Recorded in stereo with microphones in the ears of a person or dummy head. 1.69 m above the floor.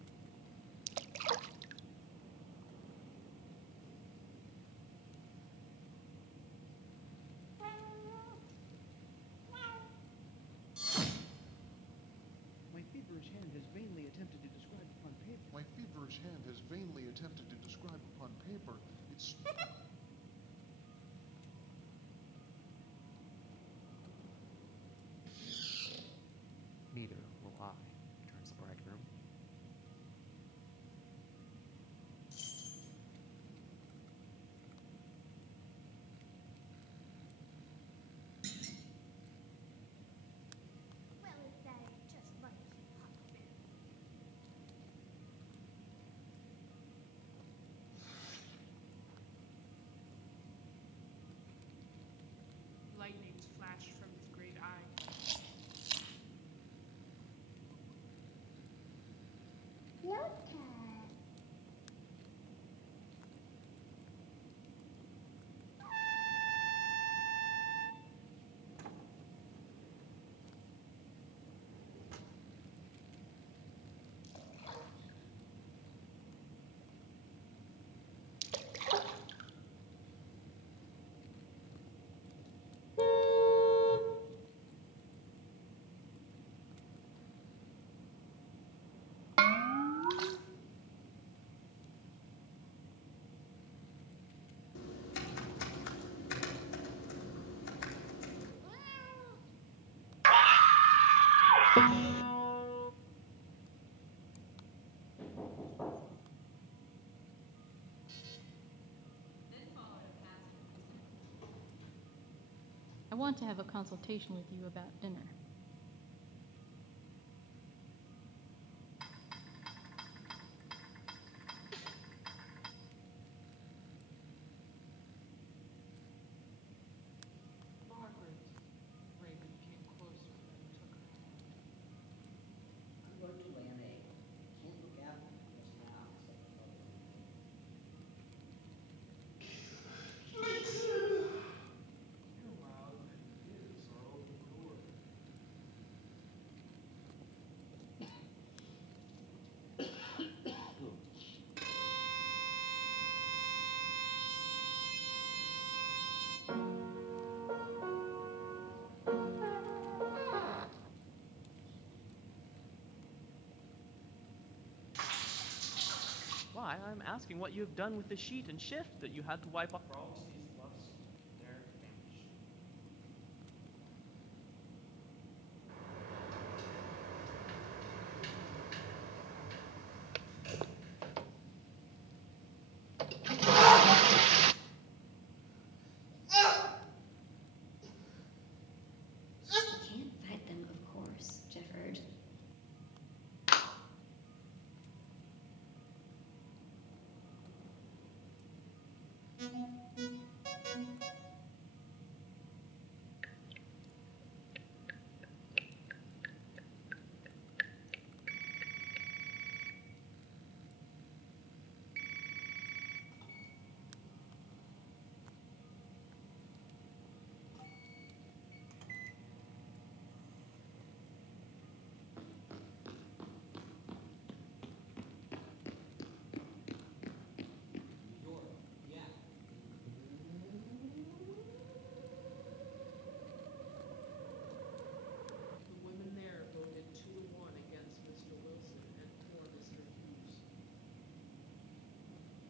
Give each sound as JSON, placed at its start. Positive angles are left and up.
{"t": 0.9, "sound": "a splash", "side_deg": -45, "distance_m": 0.5}
{"t": 7.6, "sound": "a cat meowing", "side_deg": -30, "distance_m": 3.0}
{"t": 10.8, "sound": "a thud", "side_deg": -5, "distance_m": 3.0}
{"t": 12.7, "sound": "a man speaking", "side_deg": 35, "distance_m": 0.7}
{"t": 15.5, "sound": "a man speaking", "side_deg": -20, "distance_m": 1.7}
{"t": 19.4, "sound": "a giggle", "side_deg": -45, "distance_m": 1.4}
{"t": 25.3, "sound": "a squeak", "side_deg": -60, "distance_m": 2.0}
{"t": 26.9, "sound": "a man speaking", "side_deg": 15, "distance_m": 0.8}
{"t": 32.3, "sound": "keys jangling", "side_deg": 60, "distance_m": 4.0}
{"t": 38.4, "sound": "a clunk", "side_deg": -70, "distance_m": 4.5}
{"t": 41.2, "sound": "a woman speaking", "side_deg": -65, "distance_m": 3.0}
{"t": 47.9, "sound": "tearing paper", "side_deg": 10, "distance_m": 7.5}
{"t": 52.9, "sound": "a woman speaking", "side_deg": -65, "distance_m": 2.5}
{"t": 55.0, "sound": "a camera shutter", "side_deg": -30, "distance_m": 3.0}
{"t": 60.0, "sound": "a child speaking", "side_deg": 20, "distance_m": 0.9}
{"t": 65.8, "sound": "a trumpet", "side_deg": -70, "distance_m": 1.3}
{"t": 68.8, "sound": "a sliding door", "side_deg": -60, "distance_m": 3.0}
{"t": 74.2, "sound": "a splash", "side_deg": 35, "distance_m": 5.5}
{"t": 78.4, "sound": "a splash", "side_deg": -45, "distance_m": 2.0}
{"t": 83.0, "sound": "a car horn", "side_deg": 35, "distance_m": 3.0}
{"t": 89.4, "sound": "a bell", "side_deg": -25, "distance_m": 1.2}
{"t": 94.8, "sound": "typing on a keyboard", "side_deg": 75, "distance_m": 4.5}
{"t": 98.6, "sound": "a cat meowing", "side_deg": -30, "distance_m": 1.7}
{"t": 100.2, "sound": "a scream", "side_deg": -40, "distance_m": 1.2}
{"t": 101.8, "sound": "a piano", "side_deg": 30, "distance_m": 0.6}
{"t": 105.2, "sound": "knocking", "side_deg": 5, "distance_m": 0.7}
{"t": 108.1, "sound": "a buzzer", "side_deg": -20, "distance_m": 7.0}
{"t": 109.5, "sound": "a woman speaking", "side_deg": 70, "distance_m": 9.0}
{"t": 111.2, "sound": "a drawer", "side_deg": 35, "distance_m": 3.0}
{"t": 113.1, "sound": "a woman speaking", "side_deg": -25, "distance_m": 0.8}
{"t": 119.0, "sound": "a rattle", "side_deg": -5, "distance_m": 1.8}
{"t": 121.7, "sound": "a snare drum", "side_deg": 0, "distance_m": 8.5}
{"t": 127.8, "sound": "a woman speaking", "side_deg": 5, "distance_m": 5.5}
{"t": 133.0, "sound": "a man speaking", "side_deg": 50, "distance_m": 4.5}
{"t": 139.4, "sound": "a sneeze", "side_deg": 40, "distance_m": 5.0}
{"t": 142.3, "sound": "a man speaking", "side_deg": -5, "distance_m": 9.5}
{"t": 148.0, "sound": "a cough", "side_deg": 25, "distance_m": 0.9}
{"t": 151.6, "sound": "a violin", "side_deg": -65, "distance_m": 4.0}
{"t": 156.5, "sound": "a piano", "side_deg": -20, "distance_m": 3.0}
{"t": 159.4, "sound": "a squeak", "side_deg": -20, "distance_m": 0.8}
{"t": 164.9, "sound": "dripping", "side_deg": -60, "distance_m": 1.9}
{"t": 166.5, "sound": "a man speaking", "side_deg": 0, "distance_m": 0.6}
{"t": 169.9, "sound": "a man speaking", "side_deg": 0, "distance_m": 8.5}
{"t": 175.7, "sound": "a sliding door", "side_deg": -50, "distance_m": 2.5}
{"t": 180.2, "sound": "a toilet flushing", "side_deg": -35, "distance_m": 0.6}
{"t": 183.5, "sound": "a shout", "side_deg": 0, "distance_m": 6.0}
{"t": 189.7, "sound": "a woman speaking", "side_deg": 45, "distance_m": 4.0}
{"t": 193.5, "sound": "a clap", "side_deg": 50, "distance_m": 0.9}
{"t": 199.4, "sound": "an alarm", "side_deg": -50, "distance_m": 4.5}
{"t": 203.2, "sound": "dripping", "side_deg": 0, "distance_m": 0.5}
{"t": 208.3, "sound": "a phone ringing", "side_deg": -50, "distance_m": 2.5}
{"t": 213.1, "sound": "a microwave", "side_deg": 20, "distance_m": 4.0}
{"t": 218.7, "sound": "a microwave", "side_deg": -60, "distance_m": 1.4}
{"t": 222.2, "sound": "footsteps", "side_deg": -15, "distance_m": 5.0}
{"t": 227.9, "sound": "a man speaking", "side_deg": -35, "distance_m": 5.0}
{"t": 229.9, "sound": "a whoosh", "side_deg": -55, "distance_m": 0.9}
{"t": 235.7, "sound": "a woman speaking", "side_deg": 70, "distance_m": 1.9}